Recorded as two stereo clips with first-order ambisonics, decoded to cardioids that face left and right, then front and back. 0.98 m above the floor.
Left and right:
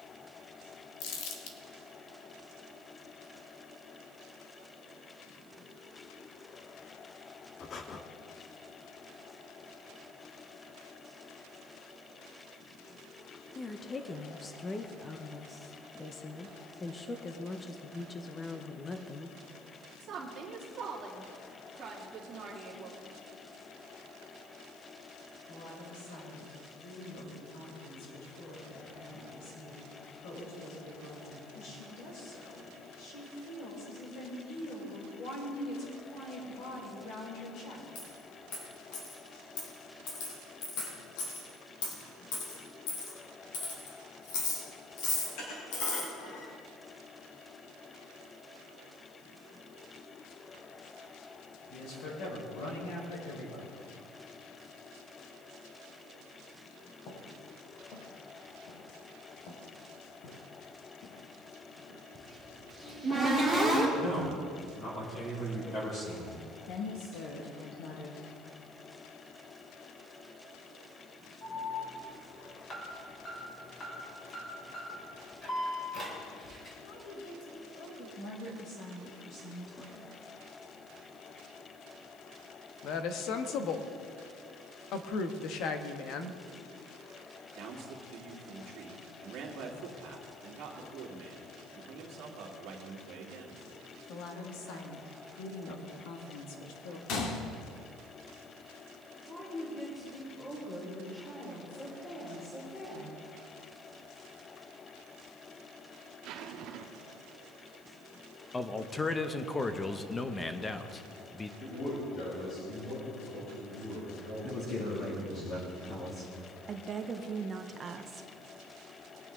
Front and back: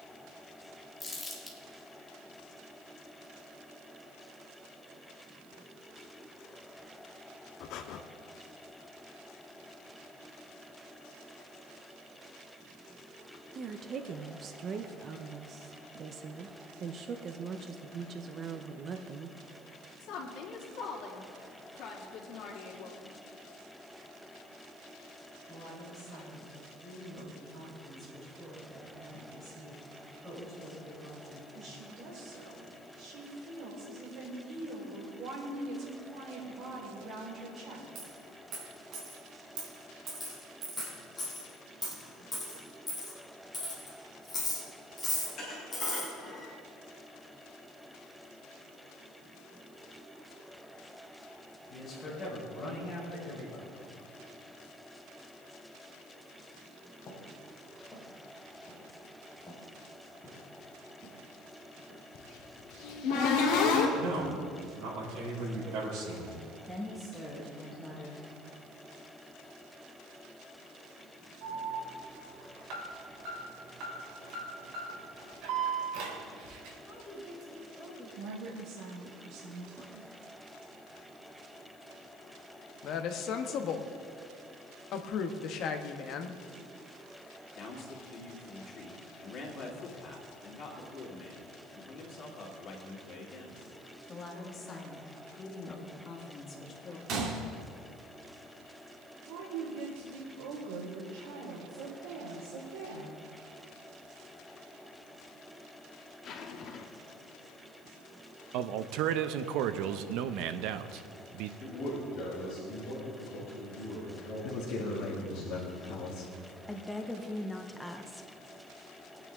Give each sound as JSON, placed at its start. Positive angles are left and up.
{"t": 1.0, "sound": "crumpling", "azimuth_deg": 80, "distance_m": 1.8}
{"t": 7.6, "sound": "breathing", "azimuth_deg": 30, "distance_m": 0.7}
{"t": 13.6, "sound": "a woman speaking", "azimuth_deg": 150, "distance_m": 0.7}
{"t": 20.0, "sound": "a woman speaking", "azimuth_deg": -30, "distance_m": 2.5}
{"t": 25.5, "sound": "a woman speaking", "azimuth_deg": 90, "distance_m": 5.5}
{"t": 31.5, "sound": "a woman speaking", "azimuth_deg": 130, "distance_m": 4.5}
{"t": 38.0, "sound": "a dropped coin", "azimuth_deg": 130, "distance_m": 3.5}
{"t": 40.2, "sound": "a dropped coin", "azimuth_deg": 80, "distance_m": 5.5}
{"t": 45.2, "sound": "dishes clattering", "azimuth_deg": 65, "distance_m": 5.0}
{"t": 51.7, "sound": "a man speaking", "azimuth_deg": 65, "distance_m": 4.5}
{"t": 57.1, "sound": "footsteps", "azimuth_deg": 65, "distance_m": 4.5}
{"t": 62.1, "sound": "a cupboard door", "azimuth_deg": 5, "distance_m": 2.5}
{"t": 64.0, "sound": "a man speaking", "azimuth_deg": 145, "distance_m": 4.5}
{"t": 66.7, "sound": "a woman speaking", "azimuth_deg": 95, "distance_m": 1.6}
{"t": 71.4, "sound": "an alarm", "azimuth_deg": 155, "distance_m": 2.5}
{"t": 76.8, "sound": "a woman speaking", "azimuth_deg": 95, "distance_m": 4.0}
{"t": 78.2, "sound": "a woman speaking", "azimuth_deg": 145, "distance_m": 1.7}
{"t": 82.8, "sound": "a woman speaking", "azimuth_deg": 45, "distance_m": 1.0}
{"t": 87.6, "sound": "a man speaking", "azimuth_deg": -55, "distance_m": 2.5}
{"t": 94.1, "sound": "a woman speaking", "azimuth_deg": 65, "distance_m": 1.8}
{"t": 97.1, "sound": "a gunshot", "azimuth_deg": 130, "distance_m": 1.5}
{"t": 99.3, "sound": "a woman speaking", "azimuth_deg": 165, "distance_m": 3.0}
{"t": 106.2, "sound": "a zipper", "azimuth_deg": -50, "distance_m": 0.9}
{"t": 108.5, "sound": "a man speaking", "azimuth_deg": 165, "distance_m": 0.7}
{"t": 111.6, "sound": "a man speaking", "azimuth_deg": 50, "distance_m": 4.5}
{"t": 114.4, "sound": "a man speaking", "azimuth_deg": 30, "distance_m": 2.0}
{"t": 116.7, "sound": "a woman speaking", "azimuth_deg": -75, "distance_m": 0.7}